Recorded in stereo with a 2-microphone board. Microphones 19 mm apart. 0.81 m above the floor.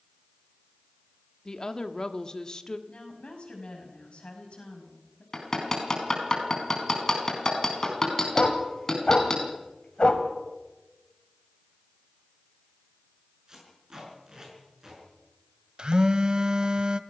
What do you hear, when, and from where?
1.4 s a woman speaking: 35° left (ahead or behind), 1.4 m
2.9 s a woman speaking: 55° left (ahead or behind), 5.5 m
5.3 s hammering: 25° left (ahead or behind), 4 m
8.3 s a dog barking: 55° left (ahead or behind), 2 m
13.5 s tape being pulled: 30° right (ahead or behind), 7.5 m
15.8 s a phone buzzing: 45° right (ahead or behind), 0.8 m